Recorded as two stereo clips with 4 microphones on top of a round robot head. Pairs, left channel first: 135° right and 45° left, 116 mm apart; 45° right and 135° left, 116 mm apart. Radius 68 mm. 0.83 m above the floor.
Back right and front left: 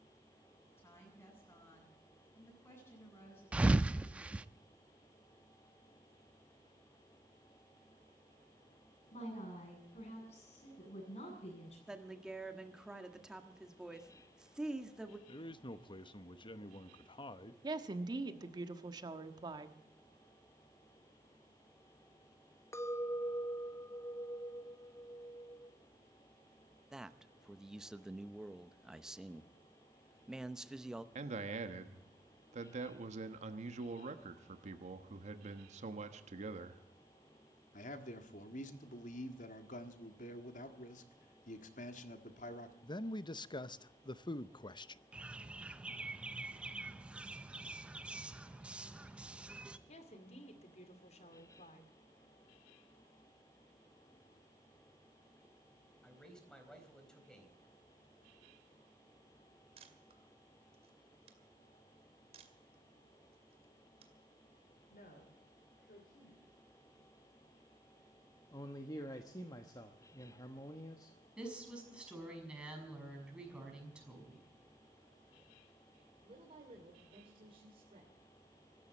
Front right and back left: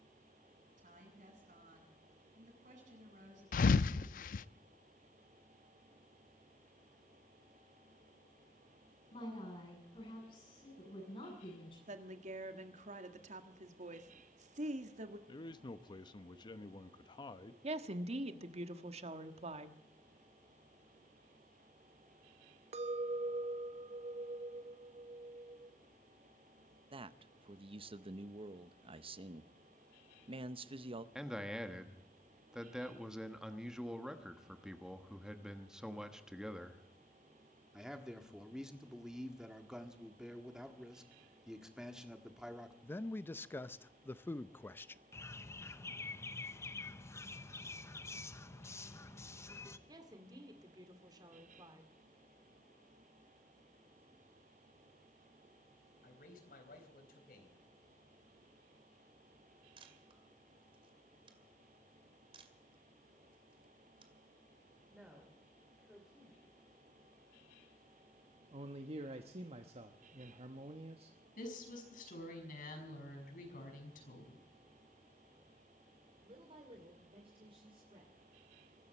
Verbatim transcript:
Time passed on, and the question arose again. Might I, perhaps, if it would not be intrusive. Suddenly Garabin cried at the top of his voice. Seize the... There is no place in which anyone could hide. Yes, indeed, the beautiful shell replied. That, for the use of the new world, I sing. Man's physiology. And I added that that was an unusual record for people who had been so much together. I have, therefore, reason to believe that our guns will bear without risk the expansion of the Pyrox. Then we discussed the food question. Yes, indeed, the beautiful shell replied. I raised my rifle and took aim. No, proceed. Only here I see myself, inharmonious. This was the story Nan learned regarding Toby. Little by little, the vegetation spread.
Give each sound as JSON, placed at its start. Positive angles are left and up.
{"t": 0.8, "sound": "a woman speaking", "azimuth_deg": 155, "distance_m": 9.0}
{"t": 3.5, "sound": "a thud", "azimuth_deg": -35, "distance_m": 0.5}
{"t": 9.1, "sound": "a woman speaking", "azimuth_deg": -95, "distance_m": 9.0}
{"t": 11.9, "sound": "a woman speaking", "azimuth_deg": 130, "distance_m": 1.8}
{"t": 15.3, "sound": "a man speaking", "azimuth_deg": -95, "distance_m": 0.9}
{"t": 17.6, "sound": "a woman speaking", "azimuth_deg": 100, "distance_m": 1.4}
{"t": 22.7, "sound": "a clink", "azimuth_deg": 160, "distance_m": 0.6}
{"t": 26.9, "sound": "a man speaking", "azimuth_deg": 130, "distance_m": 0.8}
{"t": 31.1, "sound": "a man speaking", "azimuth_deg": 50, "distance_m": 1.3}
{"t": 37.7, "sound": "a man speaking", "azimuth_deg": -140, "distance_m": 1.7}
{"t": 42.8, "sound": "a man speaking", "azimuth_deg": -110, "distance_m": 0.6}
{"t": 45.1, "sound": "a bird", "azimuth_deg": -20, "distance_m": 1.0}
{"t": 49.9, "sound": "a woman speaking", "azimuth_deg": -170, "distance_m": 2.0}
{"t": 56.0, "sound": "a man speaking", "azimuth_deg": -50, "distance_m": 4.0}
{"t": 59.8, "sound": "a camera shutter", "azimuth_deg": 85, "distance_m": 2.0}
{"t": 64.9, "sound": "a woman speaking", "azimuth_deg": -140, "distance_m": 2.5}
{"t": 68.5, "sound": "a man speaking", "azimuth_deg": 165, "distance_m": 1.0}
{"t": 71.4, "sound": "a woman speaking", "azimuth_deg": -35, "distance_m": 6.0}
{"t": 76.2, "sound": "a woman speaking", "azimuth_deg": 90, "distance_m": 2.5}